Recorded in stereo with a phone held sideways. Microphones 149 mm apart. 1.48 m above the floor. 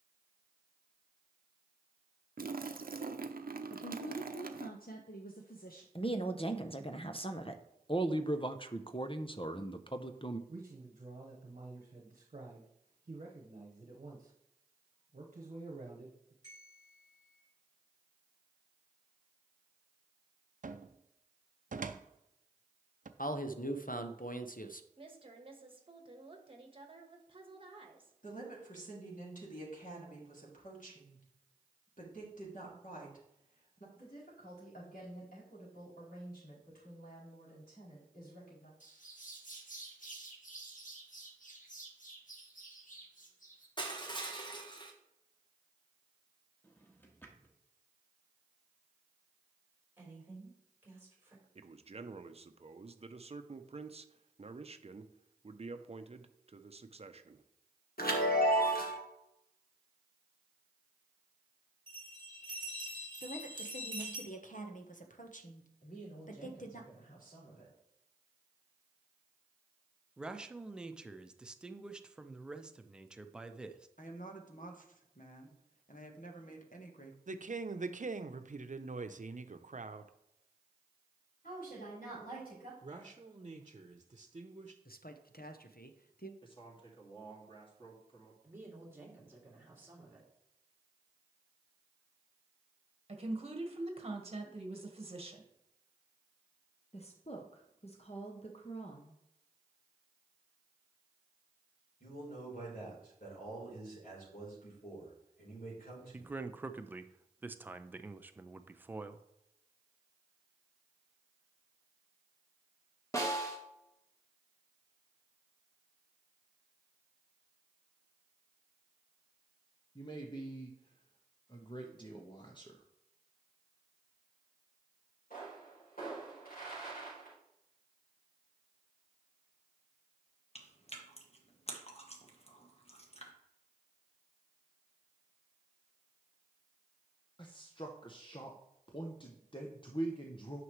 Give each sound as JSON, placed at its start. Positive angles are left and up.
{"t": 2.4, "sound": "a splash", "side_deg": -75, "distance_m": 0.6}
{"t": 3.7, "sound": "a woman speaking", "side_deg": 75, "distance_m": 0.6}
{"t": 6.0, "sound": "a woman speaking", "side_deg": 40, "distance_m": 0.7}
{"t": 7.9, "sound": "a man speaking", "side_deg": 35, "distance_m": 0.6}
{"t": 10.5, "sound": "a man speaking", "side_deg": -50, "distance_m": 1.3}
{"t": 16.4, "sound": "a bell", "side_deg": 25, "distance_m": 5.0}
{"t": 20.6, "sound": "a cupboard door", "side_deg": -60, "distance_m": 0.5}
{"t": 23.2, "sound": "a man speaking", "side_deg": 65, "distance_m": 0.6}
{"t": 25.0, "sound": "a woman speaking", "side_deg": -35, "distance_m": 1.5}
{"t": 28.2, "sound": "a woman speaking", "side_deg": 60, "distance_m": 2.5}
{"t": 34.0, "sound": "a woman speaking", "side_deg": 80, "distance_m": 4.5}
{"t": 38.8, "sound": "a bird", "side_deg": 60, "distance_m": 1.4}
{"t": 43.8, "sound": "crushing", "side_deg": 30, "distance_m": 1.2}
{"t": 46.6, "sound": "a drawer", "side_deg": 15, "distance_m": 1.0}
{"t": 50.0, "sound": "a woman speaking", "side_deg": -15, "distance_m": 4.0}
{"t": 51.5, "sound": "a man speaking", "side_deg": -45, "distance_m": 0.6}
{"t": 58.0, "sound": "a chime", "side_deg": 90, "distance_m": 1.4}
{"t": 61.9, "sound": "a bell", "side_deg": -30, "distance_m": 2.0}
{"t": 63.2, "sound": "a woman speaking", "side_deg": 60, "distance_m": 1.1}
{"t": 65.8, "sound": "a woman speaking", "side_deg": 80, "distance_m": 4.5}
{"t": 70.2, "sound": "a man speaking", "side_deg": -5, "distance_m": 0.6}
{"t": 74.0, "sound": "a woman speaking", "side_deg": 60, "distance_m": 1.1}
{"t": 77.3, "sound": "a woman speaking", "side_deg": -55, "distance_m": 0.6}
{"t": 81.4, "sound": "a woman speaking", "side_deg": 75, "distance_m": 4.5}
{"t": 82.8, "sound": "a man speaking", "side_deg": -35, "distance_m": 0.8}
{"t": 84.8, "sound": "a man speaking", "side_deg": 85, "distance_m": 0.7}
{"t": 86.4, "sound": "a man speaking", "side_deg": 35, "distance_m": 2.5}
{"t": 88.4, "sound": "a woman speaking", "side_deg": -15, "distance_m": 2.5}
{"t": 93.1, "sound": "a woman speaking", "side_deg": -40, "distance_m": 1.5}
{"t": 96.9, "sound": "a woman speaking", "side_deg": 45, "distance_m": 0.8}
{"t": 102.0, "sound": "a man speaking", "side_deg": 75, "distance_m": 4.0}
{"t": 106.1, "sound": "a man speaking", "side_deg": -10, "distance_m": 0.5}
{"t": 113.1, "sound": "a snare drum", "side_deg": 20, "distance_m": 1.7}
{"t": 120.0, "sound": "a man speaking", "side_deg": 30, "distance_m": 0.7}
{"t": 125.3, "sound": "a pop", "side_deg": 85, "distance_m": 4.0}
{"t": 130.6, "sound": "chewing", "side_deg": 45, "distance_m": 1.2}
{"t": 137.4, "sound": "a man speaking", "side_deg": 35, "distance_m": 0.8}